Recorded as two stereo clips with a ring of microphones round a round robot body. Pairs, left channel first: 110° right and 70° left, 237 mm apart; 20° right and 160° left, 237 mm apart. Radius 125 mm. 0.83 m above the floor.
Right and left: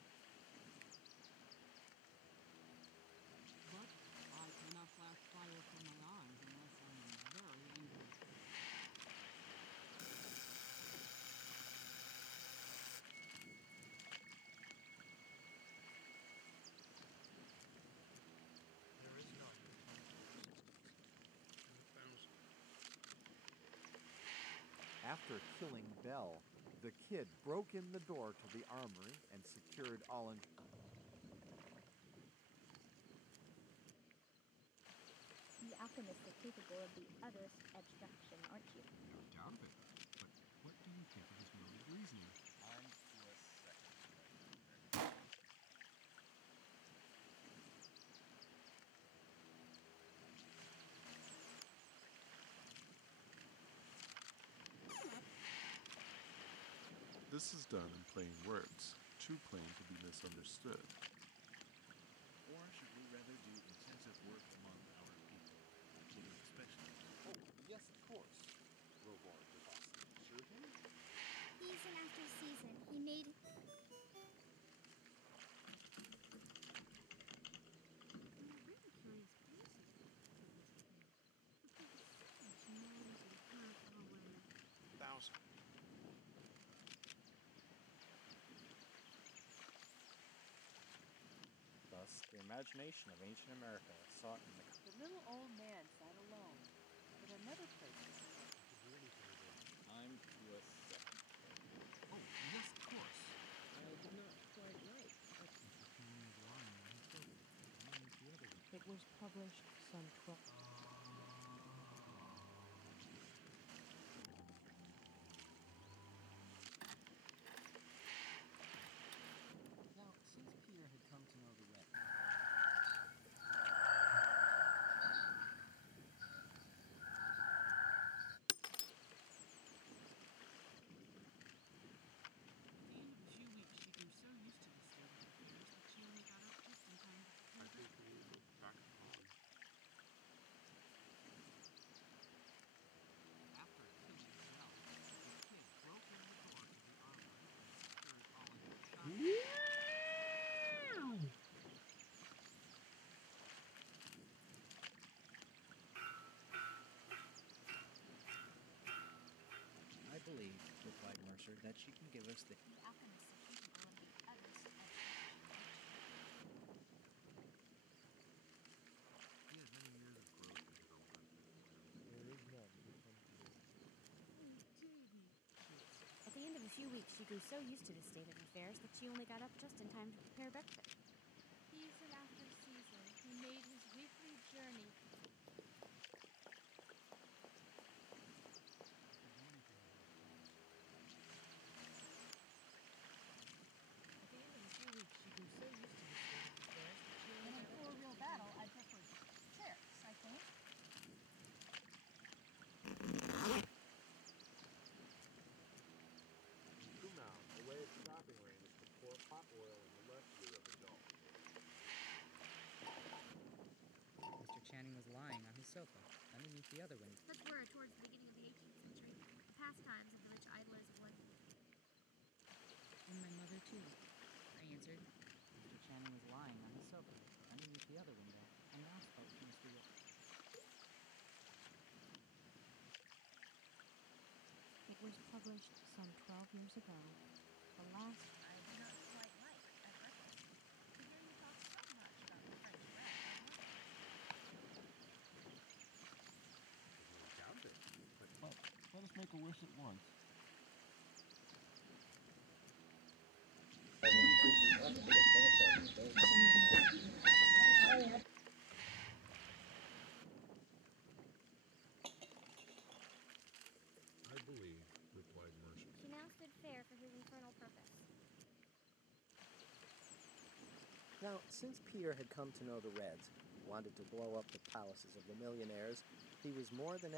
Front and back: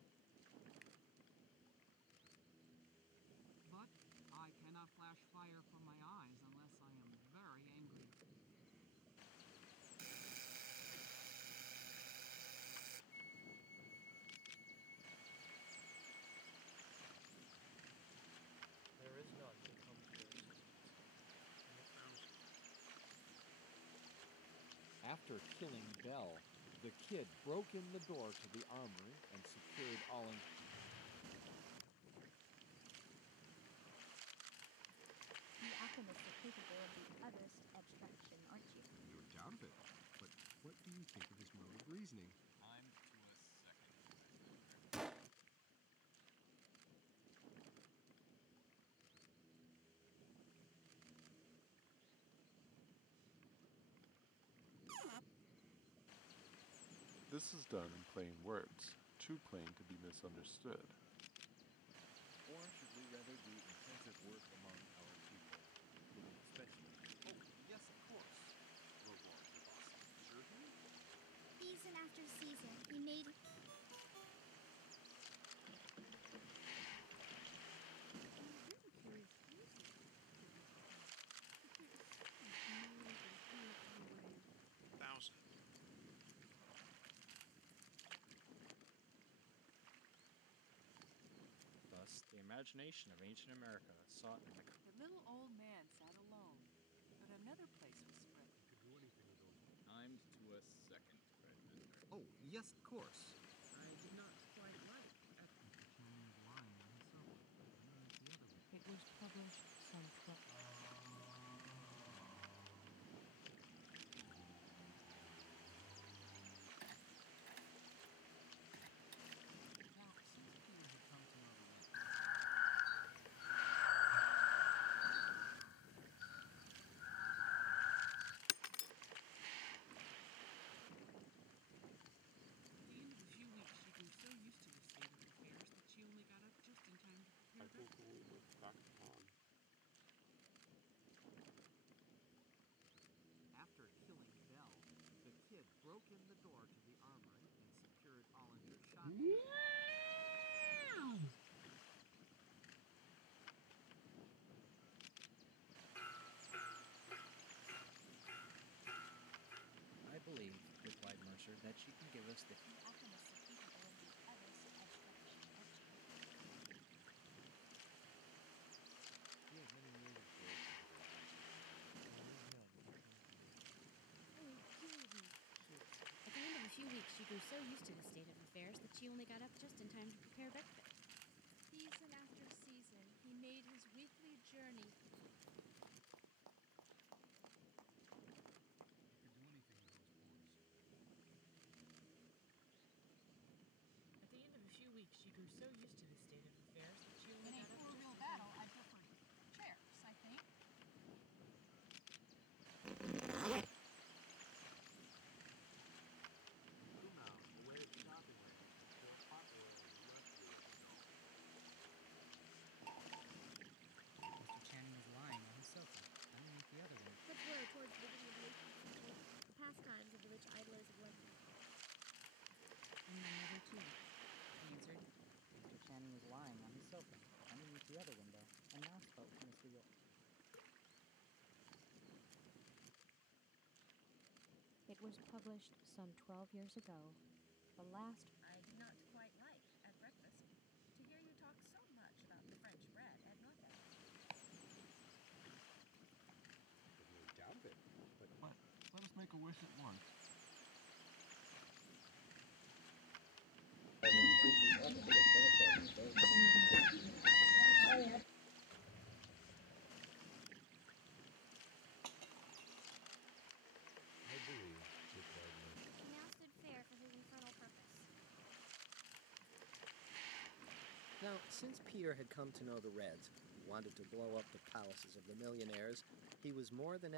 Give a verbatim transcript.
But I cannot flash fire from my eyes unless I am very angry. There is none. After killing Bell, the kid broke in the door to the armory and secured all in. The alchemists are capable of the other's abstraction, aren't you? I doubt it. But what do you think of his mode of reasoning? I'm just This is done in plain words, too plain to be misunderstood. Or should we rather do intensive work among our people, including specialists? Oh, yes, of course. Reward the boss. Certainly. Season after season, he made... Thousand. Thus, the imagination of ancient America sought in the... The little old man sat alone, but in other places. Time to a second. Oh, yes, of course. I did not quite like. It was published some twelve. I believe, replied Mercer, that she can give us the... At the end of a few weeks, she grew so used to the state of affairs that she only got up just in time to prepare breakfast. Season after season, he made his weekly journey. She grew so used to the state of affairs that she only got up. In a colloquial battle, I prefer chairs, I think. Now, away at shopping range before hot oil and the rescue of the dog. Mister Channing was lying on his sofa, underneath the other one. Such were towards the beginning of the eighteenth century, the pastimes of the rich idlers of London. And my mother, too. I answered. Mister Channing was lying on his sofa, underneath the other window, and last spoke to Mister York. It was published some twelve years ago. The last... I did not quite like at breakfast to hear you talk so much about the French bread. I doubt it, but... Let, let us make a wish at once. I believe, replied Mercer. She now stood fair for his infernal purpose. Now, since Pierre had come to know the Reds, wanted to blow up the palaces of the millionaires, he was more than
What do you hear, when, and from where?
0.8 s a finger snap: 70° left
3.7 s a woman speaking: 135° left
10.0 s a buzzer: 150° right
13.1 s a flute: 30° right
19.0 s a man speaking: 120° right
21.9 s a man speaking: 15° left
25.0 s a man speaking: straight ahead
30.6 s a squeak: 20° right
35.6 s a woman speaking: 165° left
38.9 s a man speaking: 110° right
42.6 s a man speaking: 35° right
44.9 s a gunshot: 70° left
54.9 s a cupboard door: 165° right
57.3 s a man speaking: 75° left
62.5 s a man speaking: 80° left
67.2 s a man speaking: 135° left
71.6 s a woman speaking: 115° left
73.4 s a ringtone: 130° left
75.6 s typing on a keyboard: 130° right
78.4 s a woman speaking: 105° left
85.0 s a man speaking: 140° left
91.9 s a man speaking: 170° left
94.8 s a woman speaking: 150° left
98.6 s a man speaking: 130° left
99.9 s a man speaking: 55° right
102.1 s a man speaking: 115° right
103.7 s a woman speaking: straight behind
105.6 s a man speaking: 45° right
108.7 s a woman speaking: 25° right
110.5 s singing: 105° right
116.8 s a clunk: 105° left
120.0 s a man speaking: 5° right
121.9 s breathing: 55° right
128.5 s breaking glass: 40° right
132.8 s a woman speaking: 105° left
137.6 s a man speaking: 90° left
143.5 s a man speaking: 125° right
149.0 s a scream: 165° left
155.9 s hammering: 60° left
160.1 s a man speaking: 115° left
162.7 s a woman speaking: 135° right
169.5 s a man speaking: 40° left
172.1 s a man speaking: 170° left
174.3 s a woman speaking: 95° right
176.3 s a woman speaking: 40° right
181.7 s a woman speaking: 150° left
185.1 s running footsteps: 125° left; by 188.9 s 175° left
189.1 s a man speaking: 155° right
194.2 s a woman speaking: 120° left
197.4 s a woman speaking: 10° right
202.8 s a zipper: 115° right
206.8 s a man speaking: 10° right
212.8 s knocking: 175° left
214.4 s a man speaking: 160° left
217.3 s a woman speaking: 135° right
223.1 s a woman speaking: 160° right
225.6 s a man speaking: 85° left
230.5 s dripping: 50° right
234.9 s a woman speaking: 70° left
238.4 s a woman speaking: 25° left
244.3 s chopping: 90° left
247.0 s a man speaking: 80° right
248.4 s a man speaking: 175° right
254.0 s a scream: 25° left
258.7 s a squeak: 25° left
262.0 s breaking glass: 135° left
264.2 s a man speaking: 30° left
265.9 s a woman speaking: 165° left
271.2 s a man speaking: 145° left